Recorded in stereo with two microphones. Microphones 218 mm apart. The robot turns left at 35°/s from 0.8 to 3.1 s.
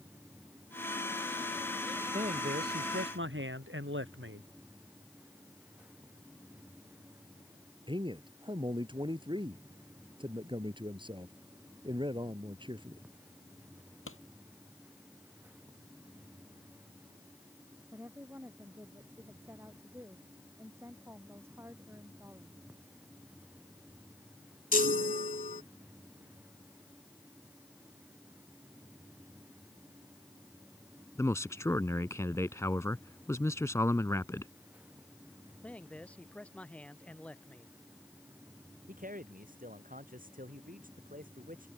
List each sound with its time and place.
2.1 s a man speaking: 30° right; by 4.5 s 65° right
7.9 s a man speaking: 20° right (ahead or behind)
14.1 s a pop: 75° left (ahead or behind)
17.9 s a woman speaking: 10° right (ahead or behind)
24.7 s a chime: 40° left (ahead or behind)
31.2 s a man speaking: 15° left (ahead or behind)
35.6 s a man speaking: 5° left (ahead or behind)
38.9 s a man speaking: 40° right (ahead or behind)